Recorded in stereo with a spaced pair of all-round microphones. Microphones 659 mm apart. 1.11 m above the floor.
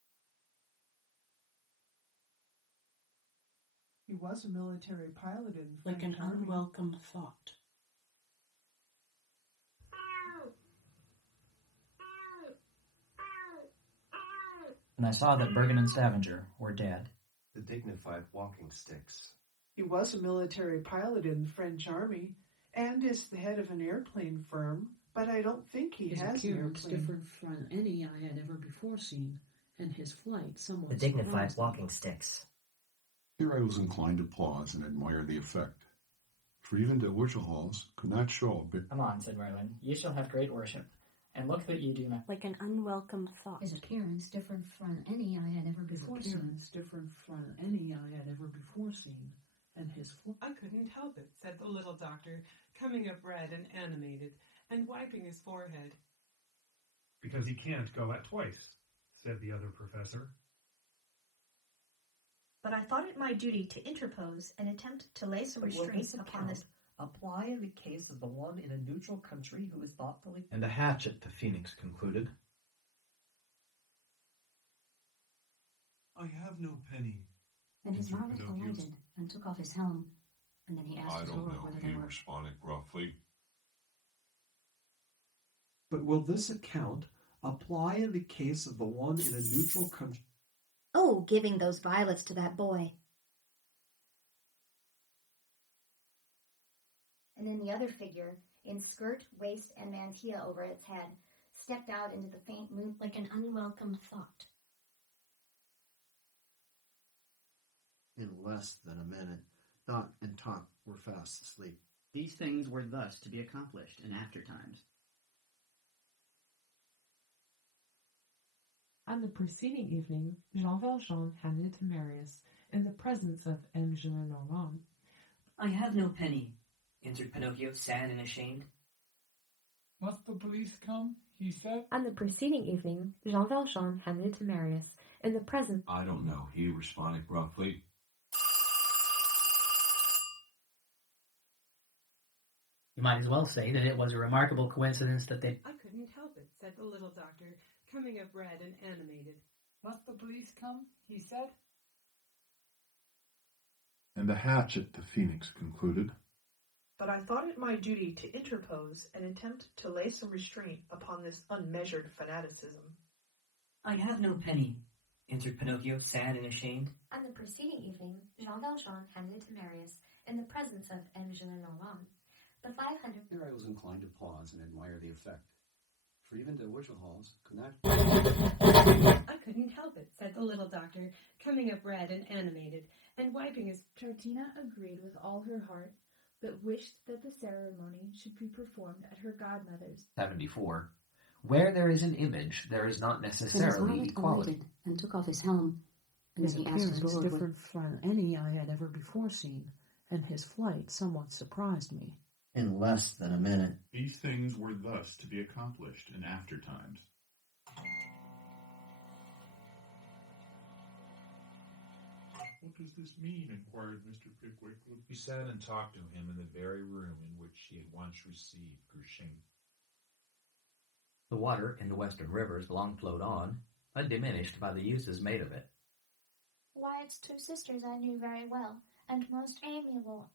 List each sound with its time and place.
4.1 s a woman speaking: 55° right (ahead or behind), 1.2 m
5.8 s a woman speaking: 15° left (ahead or behind), 0.8 m
9.8 s a cat meowing: 25° right (ahead or behind), 1.2 m
15.0 s a man speaking: 40° right (ahead or behind), 0.8 m
17.5 s a man speaking: 45° right (ahead or behind), 2.5 m
19.8 s a woman speaking: 35° right (ahead or behind), 2 m
26.1 s a woman speaking: 15° right (ahead or behind), 0.7 m
30.9 s a man speaking: 70° right (ahead or behind), 1.4 m
33.4 s a man speaking: 35° right (ahead or behind), 0.7 m
38.9 s a man speaking: 50° right (ahead or behind), 1.8 m
42.3 s a woman speaking: 5° right (ahead or behind), 0.6 m
43.6 s a woman speaking: 70° right (ahead or behind), 1.7 m
45.9 s a woman speaking: 45° right (ahead or behind), 1.9 m
50.4 s a woman speaking: 35° right (ahead or behind), 1.3 m
57.2 s a man speaking: 30° right (ahead or behind), 3 m
62.6 s a woman speaking: 70° right (ahead or behind), 1.5 m
65.6 s a man speaking: 50° right (ahead or behind), 1.0 m
70.5 s a man speaking: 55° right (ahead or behind), 3 m
76.2 s a man speaking: 30° right (ahead or behind), 3 m
77.8 s a woman speaking: 40° right (ahead or behind), 2.0 m
81.1 s a man speaking: 50° right (ahead or behind), 2.5 m
85.9 s a man speaking: 20° right (ahead or behind), 1.6 m
89.2 s keys jangling: 40° right (ahead or behind), 2 m
90.9 s a woman speaking: 20° right (ahead or behind), 0.6 m
97.4 s a woman speaking: 35° right (ahead or behind), 2.5 m
103.0 s a woman speaking: 50° right (ahead or behind), 1.1 m
108.2 s a man speaking: 30° right (ahead or behind), 0.6 m
112.1 s a man speaking: 25° right (ahead or behind), 0.6 m
119.1 s a woman speaking: 50° left (ahead or behind), 1.1 m
125.6 s a man speaking: 45° right (ahead or behind), 1.8 m
130.0 s a man speaking: 50° right (ahead or behind), 2.5 m
131.9 s a woman speaking: 5° right (ahead or behind), 0.5 m
135.9 s a man speaking: 75° right (ahead or behind), 1.7 m
138.3 s a phone ringing: 50° right (ahead or behind), 2 m
143.0 s a man speaking: 20° left (ahead or behind), 0.8 m
145.6 s a woman speaking: 20° right (ahead or behind), 2.5 m
149.8 s a man speaking: 55° right (ahead or behind), 2.0 m
154.2 s a man speaking: 10° right (ahead or behind), 1.1 m
157.0 s a woman speaking: 35° right (ahead or behind), 3 m
163.8 s a man speaking: 35° right (ahead or behind), 3 m
167.1 s a woman speaking: 45° right (ahead or behind), 3 m
173.3 s a man speaking: 40° right (ahead or behind), 1.9 m
177.8 s writing: 10° right (ahead or behind), 0.8 m
179.3 s a woman speaking: 40° right (ahead or behind), 2 m
184.0 s a woman speaking: 20° right (ahead or behind), 1.4 m
190.2 s a man speaking: 40° left (ahead or behind), 0.7 m
193.5 s a woman speaking: 5° right (ahead or behind), 0.7 m
196.4 s a woman speaking: 5° right (ahead or behind), 0.6 m
202.6 s a man speaking: 55° right (ahead or behind), 1.3 m
203.9 s a man speaking: 10° right (ahead or behind), 1.2 m
207.7 s a microwave: 30° right (ahead or behind), 1.6 m
212.6 s a man speaking: 60° right (ahead or behind), 2 m
215.1 s a man speaking: 65° right (ahead or behind), 1.5 m
221.3 s a man speaking: 70° left (ahead or behind), 0.7 m
226.8 s a woman speaking: 40° right (ahead or behind), 1.2 m